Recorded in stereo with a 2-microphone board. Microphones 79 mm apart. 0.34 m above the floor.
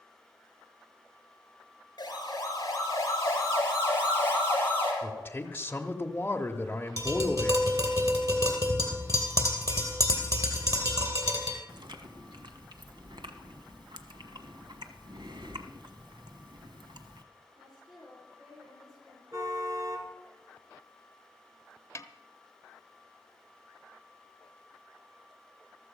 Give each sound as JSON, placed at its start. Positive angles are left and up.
{"t": 2.0, "sound": "a siren", "side_deg": 50, "distance_m": 4.5}
{"t": 5.0, "sound": "a man speaking", "side_deg": 25, "distance_m": 0.9}
{"t": 7.0, "sound": "tapping", "side_deg": -50, "distance_m": 2.5}
{"t": 11.7, "sound": "chewing", "side_deg": -70, "distance_m": 1.2}
{"t": 17.6, "sound": "a woman speaking", "side_deg": -5, "distance_m": 9.5}
{"t": 19.3, "sound": "a car horn", "side_deg": -40, "distance_m": 2.5}
{"t": 21.9, "sound": "a snare drum", "side_deg": 40, "distance_m": 1.0}